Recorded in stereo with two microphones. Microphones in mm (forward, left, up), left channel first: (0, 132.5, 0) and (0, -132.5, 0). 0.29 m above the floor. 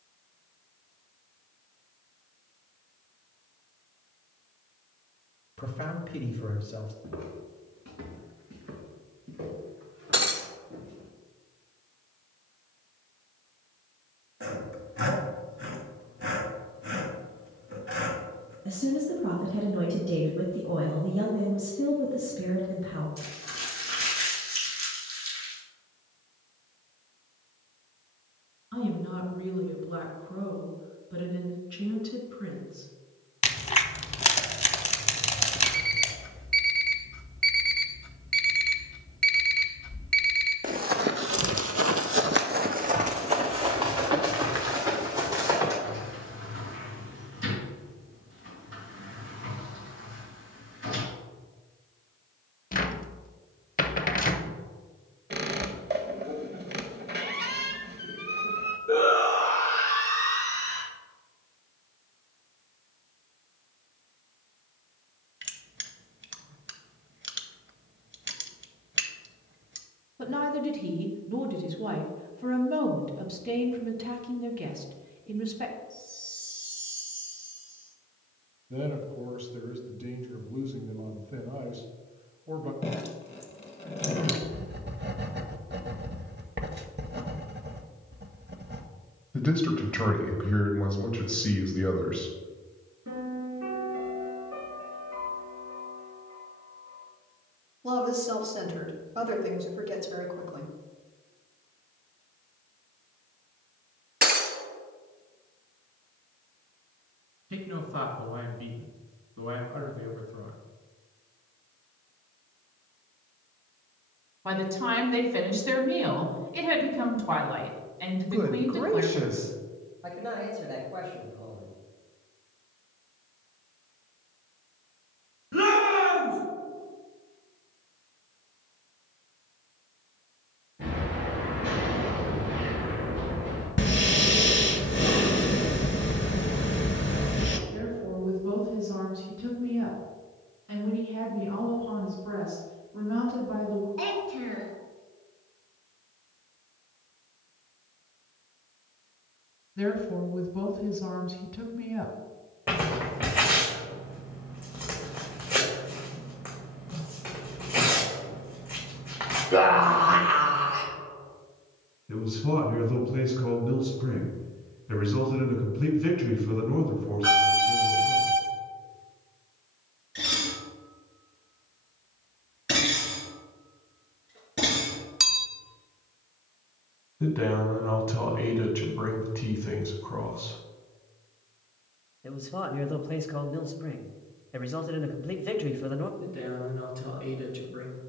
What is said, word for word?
Profound pity for ourselves. As soon as the prophet had anointed David with the oil, the young man was filled with the Spirit and power. I am not really a black crow, but an enchanted prince. But neither did he, nor did his wife, for a moment abstain from attacking their guest in respect. Then, of course, there is the danger of losing them on thin ice, or by... The district attorney appeared as much at sea as the others. Love is self-centered. Other things it forgets very quickly. Take no thought, though I am beaten, though I am utterly overthrown. By the time they finished their meal, it had become twilight, and the Good queen gracious. declared... I cannot answer that question, Colin. Love! Therefore, with both his arms he took me up, and when he had me all upon his breast, remounted by the... Enter! Therefore, with both his arms he took me up. It was fought near a little place called Mill Spring. It resulted in a complete victory for the northern forces under General Tucker. Sit down and I'll tell Ada to bring the tea things across. It was fought near a little place called Mill Spring. It resulted in a complete victory for the north. Sit down and I'll tell Ada to bring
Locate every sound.
5.6 s a man speaking: 20° left (ahead or behind), 1.6 m
7.0 s footsteps: 85° right, 2.5 m; by 11.1 s 40° right (ahead or behind), 5 m
10.1 s breaking glass: 40° right (ahead or behind), 1.0 m
14.4 s sawing: 55° right (ahead or behind), 2.5 m
18.6 s a woman speaking: 50° right (ahead or behind), 2 m
23.2 s crumpling: 55° right (ahead or behind), 3 m
28.7 s a woman speaking: 60° right (ahead or behind), 3 m
33.4 s a crack: 25° left (ahead or behind), 0.7 m
35.6 s an alarm clock: 5° left (ahead or behind), 0.9 m
40.6 s running footsteps: 30° right (ahead or behind), 0.8 m; by 45.7 s 10° right (ahead or behind), 2.5 m
45.8 s a sliding door: 55° right (ahead or behind), 2.5 m
52.7 s a cupboard door: 30° left (ahead or behind), 0.6 m
55.3 s a squeak: 40° right (ahead or behind), 0.7 m
58.9 s a shout: 10° left (ahead or behind), 2.5 m
65.4 s crushing: 45° right (ahead or behind), 0.7 m
70.2 s a woman speaking: 35° right (ahead or behind), 1.7 m
75.9 s a chime: 55° right (ahead or behind), 2.5 m
78.7 s a man speaking: 25° right (ahead or behind), 1.3 m
82.8 s dripping: 25° left (ahead or behind), 1.4 m
84.4 s writing: 40° right (ahead or behind), 0.8 m
89.3 s a man speaking: 5° left (ahead or behind), 1.5 m
93.0 s a piano: 75° right (ahead or behind), 3 m
97.8 s a woman speaking: 25° right (ahead or behind), 1.8 m
104.2 s breaking glass: 35° right (ahead or behind), 1.8 m
107.5 s a man speaking: 65° right (ahead or behind), 1.9 m
114.5 s a woman speaking: 10° right (ahead or behind), 2 m
118.3 s a man speaking: 10° right (ahead or behind), 1.0 m
120.0 s a man speaking: 15° right (ahead or behind), 1.6 m
125.5 s a shout: 50° right (ahead or behind), 2.5 m
130.8 s an explosion: 45° right (ahead or behind), 3.5 m
133.8 s breathing: 45° left (ahead or behind), 0.9 m
137.7 s a woman speaking: 65° right (ahead or behind), 2.5 m
144.0 s a child speaking: 70° right (ahead or behind), 3 m
149.8 s a woman speaking: 5° left (ahead or behind), 1.5 m
152.7 s tearing paper: 10° right (ahead or behind), 3.5 m
159.5 s a scream: 10° right (ahead or behind), 2.5 m
162.1 s a man speaking: centre (ahead or behind), 3 m
167.2 s a violin: 75° right (ahead or behind), 1.4 m
170.2 s dishes clattering: 45° right (ahead or behind), 3 m
175.2 s a bell: centre (ahead or behind), 1.1 m
177.2 s a man speaking: 10° left (ahead or behind), 1.6 m
182.2 s a man speaking: 10° left (ahead or behind), 0.9 m
186.2 s a man speaking: 35° right (ahead or behind), 3.5 m